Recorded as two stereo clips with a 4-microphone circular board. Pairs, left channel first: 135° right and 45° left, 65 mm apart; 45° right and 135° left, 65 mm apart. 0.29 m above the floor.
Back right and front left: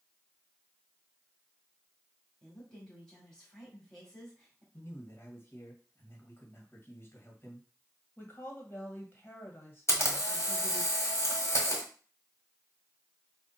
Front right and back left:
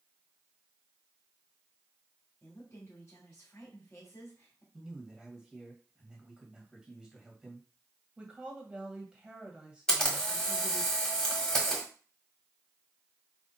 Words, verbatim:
They looked into each other's frightened faces. He knew that I was here and that we could not refuse to help him. We call the valley Paradise Valley because it is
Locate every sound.
2.4 s a woman speaking: 55° right, 1.9 m
4.7 s a man speaking: 155° right, 1.8 m
8.2 s a woman speaking: 160° right, 1.6 m
9.9 s a camera shutter: 120° right, 1.4 m